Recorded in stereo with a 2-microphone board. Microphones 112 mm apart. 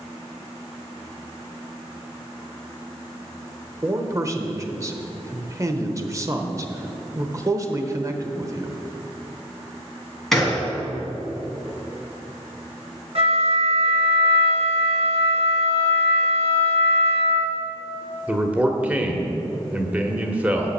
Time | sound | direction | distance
3.8 | a man speaking | 30° right (ahead or behind) | 1.0 m
10.3 | a gunshot | centre (ahead or behind) | 3.5 m
13.2 | a flute | 60° right (ahead or behind) | 2.5 m
18.3 | a man speaking | 15° right (ahead or behind) | 1.2 m